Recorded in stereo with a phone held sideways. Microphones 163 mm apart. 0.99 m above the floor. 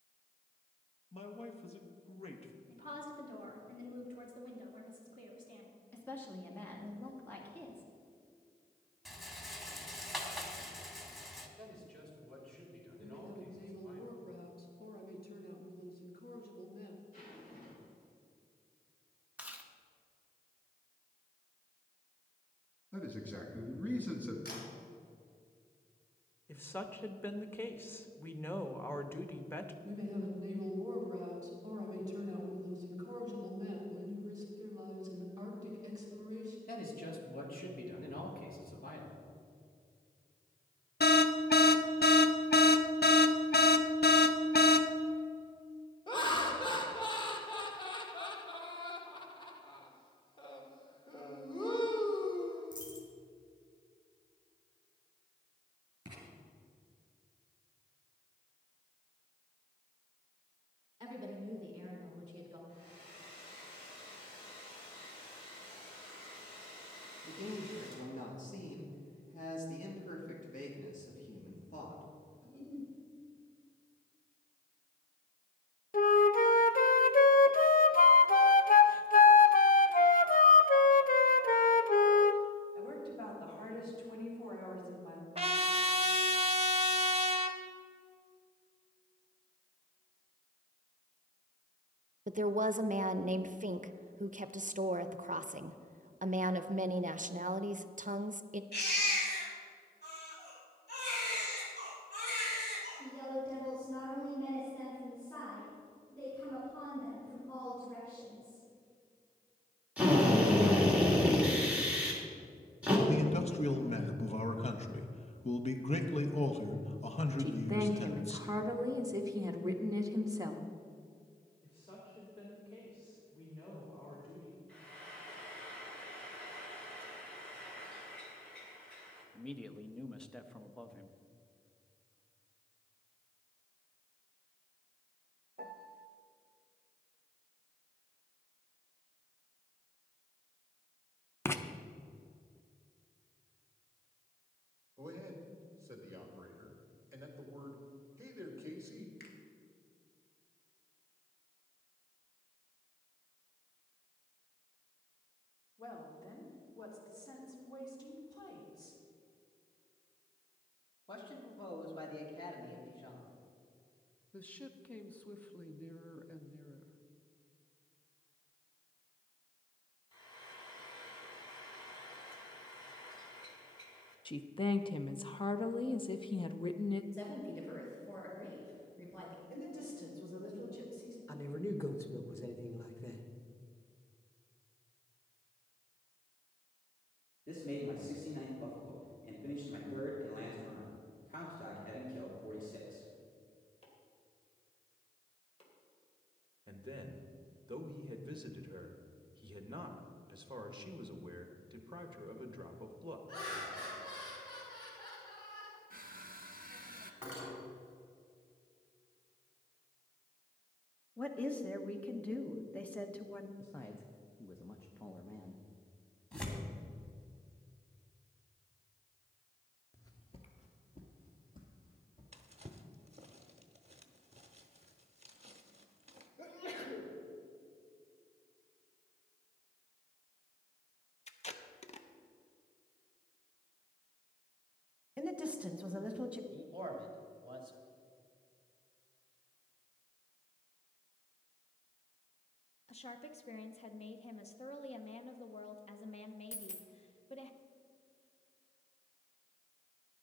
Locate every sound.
1.1 s a man speaking: 40° left (ahead or behind), 1.3 m
2.7 s a woman speaking: 55° left (ahead or behind), 3 m
5.9 s a woman speaking: 10° left (ahead or behind), 2 m
9.1 s a rattle: centre (ahead or behind), 1.5 m
11.6 s a man speaking: 5° left (ahead or behind), 4 m
13.0 s a woman speaking: 65° left (ahead or behind), 1.7 m
17.1 s a zipper: 55° left (ahead or behind), 5 m
19.4 s chewing: 10° right (ahead or behind), 0.9 m
22.9 s a man speaking: 10° left (ahead or behind), 1.8 m
24.4 s a camera shutter: 75° left (ahead or behind), 3.5 m
26.5 s a woman speaking: 15° left (ahead or behind), 0.9 m
29.8 s a woman speaking: 20° right (ahead or behind), 4 m
36.7 s a man speaking: 60° left (ahead or behind), 2.5 m
41.0 s an alarm: 75° left (ahead or behind), 0.6 m
46.1 s laughter: 30° left (ahead or behind), 1.4 m
52.7 s a dropped coin: 25° right (ahead or behind), 3 m
56.0 s writing: 25° right (ahead or behind), 3.5 m
61.0 s a woman speaking: 25° right (ahead or behind), 4 m
62.7 s a hair dryer: 30° left (ahead or behind), 3 m
67.2 s a man speaking: 50° left (ahead or behind), 2 m
72.4 s a giggle: 15° left (ahead or behind), 2.5 m
75.9 s a flute: 55° left (ahead or behind), 0.5 m
82.8 s a woman speaking: 30° left (ahead or behind), 5 m
85.3 s a trumpet: 40° right (ahead or behind), 0.8 m
92.3 s a woman speaking: 50° right (ahead or behind), 0.5 m
98.7 s a baby crying: 80° left, 5 m
103.0 s a woman speaking: 25° left (ahead or behind), 5 m
110.0 s a drill: 10° right (ahead or behind), 2.5 m
113.1 s a man speaking: 40° left (ahead or behind), 1.0 m
117.4 s a woman speaking: 20° right (ahead or behind), 1.1 m
121.6 s a woman speaking: 35° left (ahead or behind), 2.5 m
124.7 s frying: 5° left (ahead or behind), 3 m
129.3 s a man speaking: 5° left (ahead or behind), 0.8 m
135.6 s a piano: 65° right (ahead or behind), 0.5 m
141.4 s writing: 15° left (ahead or behind), 0.6 m
145.0 s a man speaking: 15° right (ahead or behind), 1.9 m
149.2 s a finger snap: 75° left (ahead or behind), 1.5 m
155.8 s a woman speaking: 25° left (ahead or behind), 3 m
161.1 s a man speaking: 30° left (ahead or behind), 2 m
164.3 s a woman speaking: 10° left (ahead or behind), 0.8 m
170.1 s frying: 30° left (ahead or behind), 1.8 m
174.2 s a woman speaking: 30° left (ahead or behind), 0.6 m
177.1 s a woman speaking: 20° left (ahead or behind), 4.5 m
179.5 s a woman speaking: 70° left (ahead or behind), 3 m
181.3 s a man speaking: 15° left (ahead or behind), 1.1 m
187.5 s a man speaking: 55° left (ahead or behind), 2.5 m
193.8 s chopping: 35° left (ahead or behind), 2.5 m
196.7 s a man speaking: 30° right (ahead or behind), 1.1 m
203.3 s laughter: 25° left (ahead or behind), 4.5 m
205.9 s crushing: 55° right (ahead or behind), 1.0 m
207.2 s cutlery clinking: 50° left (ahead or behind), 4.5 m
211.2 s a woman speaking: 10° left (ahead or behind), 1.1 m
213.6 s a man speaking: 15° left (ahead or behind), 0.7 m
216.3 s tearing paper: 5° left (ahead or behind), 2.0 m
219.9 s footsteps: 15° left (ahead or behind), 0.9 m; by 222.2 s 60° left (ahead or behind), 3 m
222.3 s a drawer: 40° right (ahead or behind), 0.8 m
226.4 s a sneeze: 40° left (ahead or behind), 2.5 m
231.3 s tape being pulled: 40° left (ahead or behind), 0.7 m
235.2 s a woman speaking: 5° right (ahead or behind), 1.1 m
236.5 s a man speaking: 25° right (ahead or behind), 1.7 m
242.9 s a woman speaking: 40° left (ahead or behind), 0.7 m
246.5 s a dropped coin: 45° left (ahead or behind), 0.8 m